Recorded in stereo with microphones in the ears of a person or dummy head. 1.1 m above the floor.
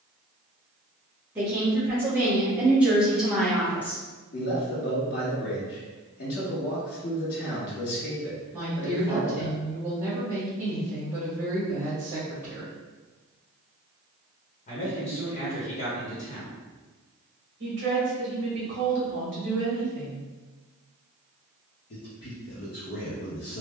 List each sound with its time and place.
1.4 s a woman speaking: 10° right (ahead or behind), 1.8 m; by 4.0 s 15° left (ahead or behind), 0.7 m
4.3 s a man speaking: 60° left (ahead or behind), 1.1 m
8.5 s a woman speaking: 5° right (ahead or behind), 1.0 m
14.7 s a man speaking: 45° left (ahead or behind), 1.0 m
17.6 s a woman speaking: 50° right (ahead or behind), 1.4 m
21.9 s a man speaking: 60° left (ahead or behind), 0.8 m